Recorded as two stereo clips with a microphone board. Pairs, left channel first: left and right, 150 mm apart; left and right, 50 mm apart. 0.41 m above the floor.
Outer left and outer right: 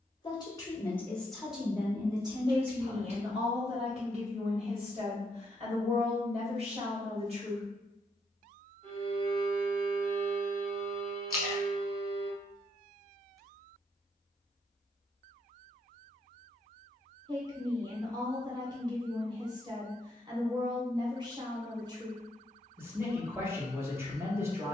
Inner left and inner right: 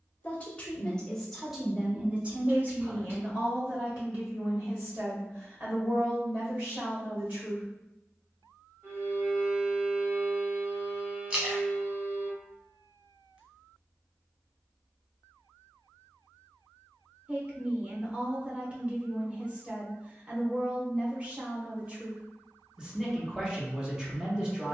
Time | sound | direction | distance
0.2 | a woman speaking | 30° left (ahead or behind) | 1.1 m
2.5 | a woman speaking | 45° right (ahead or behind) | 1.8 m
8.8 | a violin | 45° right (ahead or behind) | 1.0 m
11.3 | a splash | 20° right (ahead or behind) | 0.9 m
17.3 | a woman speaking | 30° right (ahead or behind) | 0.9 m
22.8 | a man speaking | 15° right (ahead or behind) | 0.8 m